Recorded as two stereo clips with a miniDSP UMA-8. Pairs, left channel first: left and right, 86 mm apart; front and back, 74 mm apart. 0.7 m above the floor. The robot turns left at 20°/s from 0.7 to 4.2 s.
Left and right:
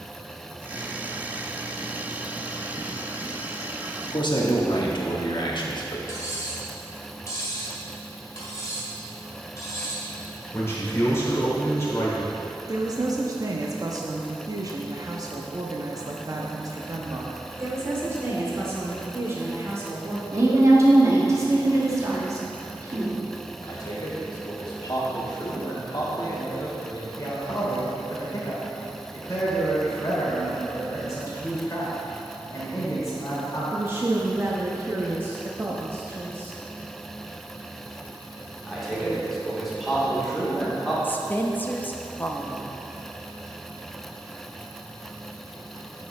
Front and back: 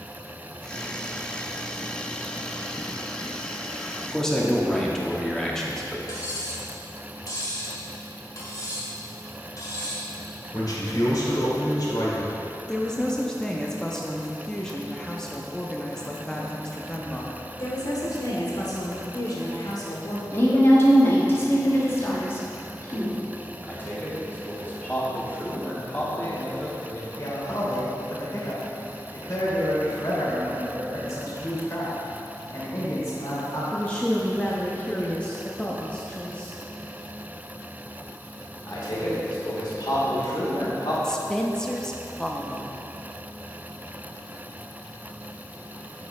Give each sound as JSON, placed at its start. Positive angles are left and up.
{"t": 4.1, "sound": "a man speaking", "azimuth_deg": 85, "distance_m": 1.0}
{"t": 6.1, "sound": "cutlery clinking", "azimuth_deg": 40, "distance_m": 1.8}
{"t": 10.5, "sound": "a man speaking", "azimuth_deg": 30, "distance_m": 2.0}
{"t": 12.7, "sound": "a woman speaking", "azimuth_deg": -80, "distance_m": 0.6}
{"t": 17.6, "sound": "a woman speaking", "azimuth_deg": -30, "distance_m": 1.7}
{"t": 20.3, "sound": "a woman speaking", "azimuth_deg": -50, "distance_m": 1.4}
{"t": 23.6, "sound": "a man speaking", "azimuth_deg": 60, "distance_m": 1.7}
{"t": 27.2, "sound": "a man speaking", "azimuth_deg": 40, "distance_m": 2.5}
{"t": 33.7, "sound": "a woman speaking", "azimuth_deg": -60, "distance_m": 0.6}
{"t": 38.7, "sound": "a man speaking", "azimuth_deg": 0, "distance_m": 2.0}
{"t": 41.0, "sound": "a woman speaking", "azimuth_deg": 65, "distance_m": 0.6}